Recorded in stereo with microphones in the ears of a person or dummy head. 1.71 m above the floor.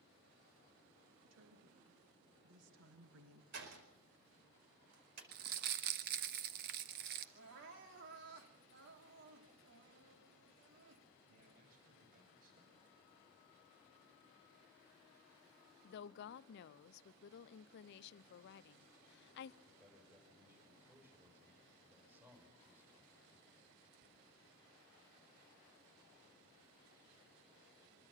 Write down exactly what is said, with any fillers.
This time bringing Though God knows, with little inclination for writing, I... Better definition of socialism than song.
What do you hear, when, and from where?
1.2 s a woman speaking: 85° right, 3 m; by 3.4 s 75° right (ahead or behind), 2 m
3.5 s a door slam: 60° right (ahead or behind), 5 m
5.3 s crumpling: 55° right (ahead or behind), 1.3 m
7.3 s crying: 65° right (ahead or behind), 3.5 m
11.3 s a man speaking: 55° right (ahead or behind), 6 m
15.8 s a woman speaking: 65° left (ahead or behind), 0.8 m
19.7 s a man speaking: 15° right (ahead or behind), 7.5 m
23.9 s tearing paper: 60° right (ahead or behind), 2.5 m